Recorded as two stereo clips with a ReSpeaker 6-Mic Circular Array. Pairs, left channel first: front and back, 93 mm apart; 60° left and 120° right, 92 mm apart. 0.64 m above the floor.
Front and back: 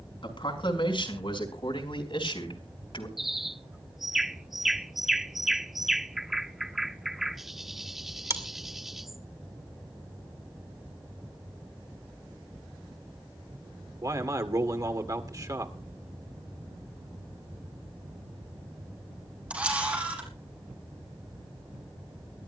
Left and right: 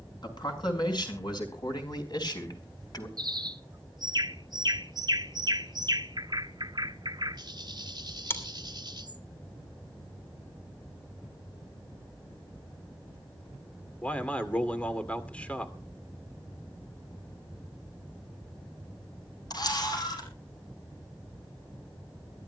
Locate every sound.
0.2 s a man speaking: 20° left, 5 m
3.2 s a bird: 95° right, 0.9 m
8.3 s chewing: 125° left, 2.5 m
14.0 s a man speaking: 135° left, 2 m
19.5 s a camera shutter: 105° left, 4.5 m